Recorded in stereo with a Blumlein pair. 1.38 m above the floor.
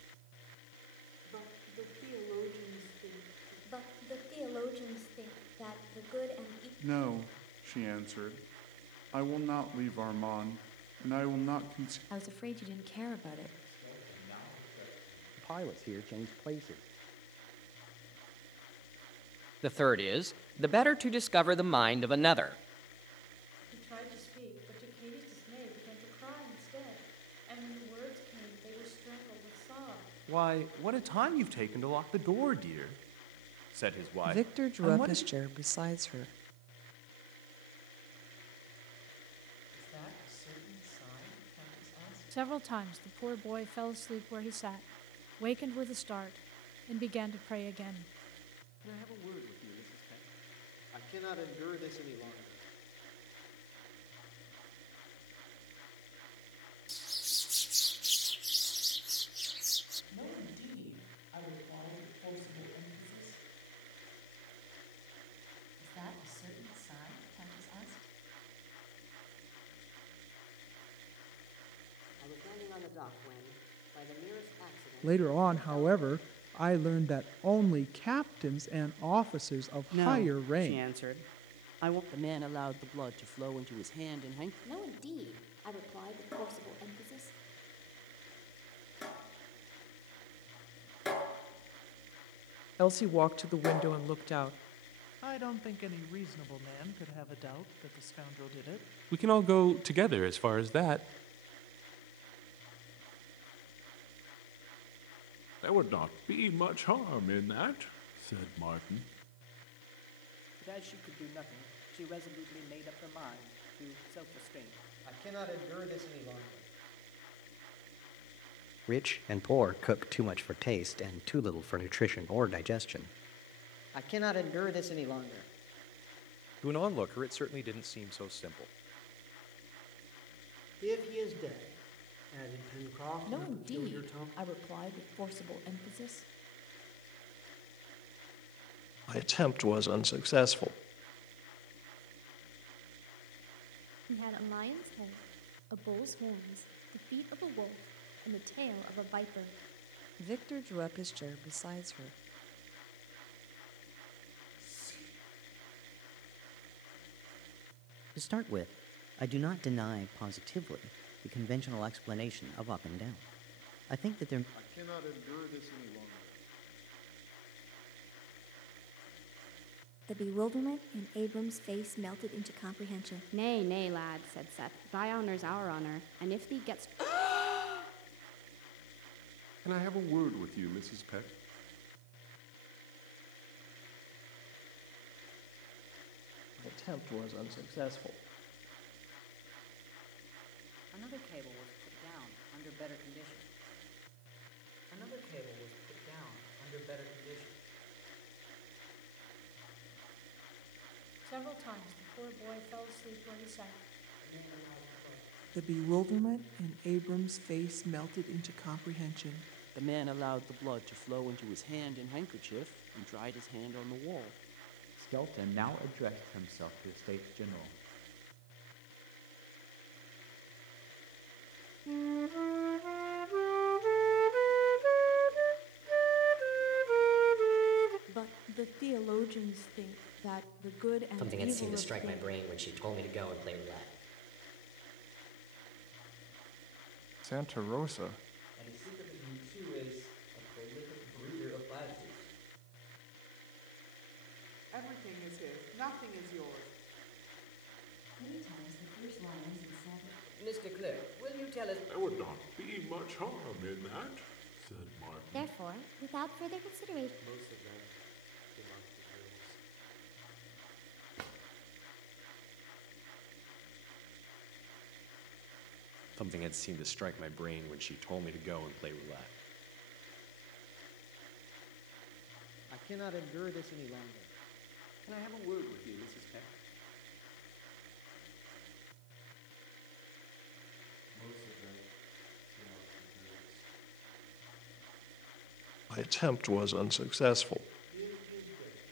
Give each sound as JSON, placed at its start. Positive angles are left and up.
{"t": 1.2, "sound": "a woman speaking", "azimuth_deg": -55, "distance_m": 4.0}
{"t": 3.6, "sound": "a woman speaking", "azimuth_deg": 5, "distance_m": 5.5}
{"t": 6.8, "sound": "a man speaking", "azimuth_deg": -40, "distance_m": 2.0}
{"t": 12.1, "sound": "a woman speaking", "azimuth_deg": 15, "distance_m": 3.0}
{"t": 13.7, "sound": "a man speaking", "azimuth_deg": 65, "distance_m": 9.5}
{"t": 15.4, "sound": "a man speaking", "azimuth_deg": -15, "distance_m": 0.9}
{"t": 19.6, "sound": "a man speaking", "azimuth_deg": -5, "distance_m": 0.8}
{"t": 23.7, "sound": "a woman speaking", "azimuth_deg": -15, "distance_m": 7.0}
{"t": 30.3, "sound": "a man speaking", "azimuth_deg": -50, "distance_m": 1.4}
{"t": 34.2, "sound": "a woman speaking", "azimuth_deg": -35, "distance_m": 0.7}
{"t": 39.7, "sound": "a woman speaking", "azimuth_deg": 40, "distance_m": 7.5}
{"t": 42.3, "sound": "a woman speaking", "azimuth_deg": -30, "distance_m": 0.7}
{"t": 48.8, "sound": "a man speaking", "azimuth_deg": 50, "distance_m": 2.0}
{"t": 50.9, "sound": "a man speaking", "azimuth_deg": 50, "distance_m": 3.0}
{"t": 56.9, "sound": "a bird", "azimuth_deg": 5, "distance_m": 0.6}
{"t": 60.1, "sound": "a woman speaking", "azimuth_deg": 65, "distance_m": 8.0}
{"t": 65.8, "sound": "a woman speaking", "azimuth_deg": -20, "distance_m": 9.5}
{"t": 72.2, "sound": "a man speaking", "azimuth_deg": 40, "distance_m": 4.5}
{"t": 75.0, "sound": "a woman speaking", "azimuth_deg": -15, "distance_m": 0.5}
{"t": 79.9, "sound": "a man speaking", "azimuth_deg": -50, "distance_m": 1.0}
{"t": 82.1, "sound": "a woman speaking", "azimuth_deg": -20, "distance_m": 0.8}
{"t": 84.7, "sound": "a woman speaking", "azimuth_deg": 15, "distance_m": 4.0}
{"t": 86.3, "sound": "a cupboard door", "azimuth_deg": 10, "distance_m": 9.5}
{"t": 92.8, "sound": "a woman speaking", "azimuth_deg": 45, "distance_m": 0.9}
{"t": 95.2, "sound": "a woman speaking", "azimuth_deg": 45, "distance_m": 1.5}
{"t": 99.1, "sound": "a man speaking", "azimuth_deg": -30, "distance_m": 0.8}
{"t": 105.6, "sound": "a man speaking", "azimuth_deg": 60, "distance_m": 0.8}
{"t": 110.6, "sound": "a man speaking", "azimuth_deg": 25, "distance_m": 3.0}
{"t": 115.0, "sound": "a man speaking", "azimuth_deg": -15, "distance_m": 7.5}
{"t": 118.9, "sound": "a man speaking", "azimuth_deg": 30, "distance_m": 0.6}
{"t": 123.9, "sound": "a man speaking", "azimuth_deg": 40, "distance_m": 1.9}
{"t": 126.6, "sound": "a man speaking", "azimuth_deg": 25, "distance_m": 0.5}
{"t": 130.8, "sound": "a man speaking", "azimuth_deg": -5, "distance_m": 5.0}
{"t": 133.3, "sound": "a woman speaking", "azimuth_deg": 30, "distance_m": 3.0}
{"t": 139.1, "sound": "a man speaking", "azimuth_deg": 25, "distance_m": 1.0}
{"t": 144.1, "sound": "a woman speaking", "azimuth_deg": -70, "distance_m": 1.1}
{"t": 150.2, "sound": "a woman speaking", "azimuth_deg": -20, "distance_m": 0.9}
{"t": 154.6, "sound": "whispering", "azimuth_deg": 45, "distance_m": 5.0}
{"t": 158.2, "sound": "a man speaking", "azimuth_deg": -30, "distance_m": 0.6}
{"t": 164.5, "sound": "a man speaking", "azimuth_deg": 50, "distance_m": 3.0}
{"t": 170.1, "sound": "a woman speaking", "azimuth_deg": -5, "distance_m": 1.5}
{"t": 173.3, "sound": "a woman speaking", "azimuth_deg": -40, "distance_m": 0.9}
{"t": 177.0, "sound": "a gasp", "azimuth_deg": 35, "distance_m": 2.0}
{"t": 179.7, "sound": "a man speaking", "azimuth_deg": -55, "distance_m": 1.6}
{"t": 186.6, "sound": "a man speaking", "azimuth_deg": 40, "distance_m": 1.6}
{"t": 190.9, "sound": "a man speaking", "azimuth_deg": -10, "distance_m": 3.5}
{"t": 194.9, "sound": "a man speaking", "azimuth_deg": -15, "distance_m": 7.0}
{"t": 201.3, "sound": "a woman speaking", "azimuth_deg": -10, "distance_m": 6.0}
{"t": 204.2, "sound": "a woman speaking", "azimuth_deg": 60, "distance_m": 5.5}
{"t": 205.6, "sound": "a woman speaking", "azimuth_deg": -40, "distance_m": 1.6}
{"t": 209.8, "sound": "a woman speaking", "azimuth_deg": -45, "distance_m": 0.7}
{"t": 215.0, "sound": "a man speaking", "azimuth_deg": -60, "distance_m": 1.2}
{"t": 221.9, "sound": "a flute", "azimuth_deg": -20, "distance_m": 0.7}
{"t": 228.1, "sound": "a woman speaking", "azimuth_deg": 50, "distance_m": 1.7}
{"t": 231.2, "sound": "a man speaking", "azimuth_deg": -30, "distance_m": 5.5}
{"t": 237.2, "sound": "a man speaking", "azimuth_deg": -5, "distance_m": 0.9}
{"t": 238.6, "sound": "a man speaking", "azimuth_deg": 15, "distance_m": 7.5}
{"t": 244.7, "sound": "a woman speaking", "azimuth_deg": -50, "distance_m": 4.0}
{"t": 248.2, "sound": "a woman speaking", "azimuth_deg": 45, "distance_m": 9.0}
{"t": 250.3, "sound": "a man speaking", "azimuth_deg": 0, "distance_m": 6.0}
{"t": 251.9, "sound": "a man speaking", "azimuth_deg": 0, "distance_m": 5.0}
{"t": 255.3, "sound": "a woman speaking", "azimuth_deg": -30, "distance_m": 2.0}
{"t": 257.2, "sound": "a man speaking", "azimuth_deg": -50, "distance_m": 3.5}
{"t": 261.2, "sound": "a drawer", "azimuth_deg": -45, "distance_m": 2.0}
{"t": 266.2, "sound": "a man speaking", "azimuth_deg": -35, "distance_m": 1.7}
{"t": 272.7, "sound": "a man speaking", "azimuth_deg": 40, "distance_m": 1.6}
{"t": 275.1, "sound": "a man speaking", "azimuth_deg": 50, "distance_m": 3.5}
{"t": 281.1, "sound": "a man speaking", "azimuth_deg": 15, "distance_m": 9.5}
{"t": 285.9, "sound": "a man speaking", "azimuth_deg": 15, "distance_m": 1.0}
{"t": 287.9, "sound": "a man speaking", "azimuth_deg": -65, "distance_m": 5.5}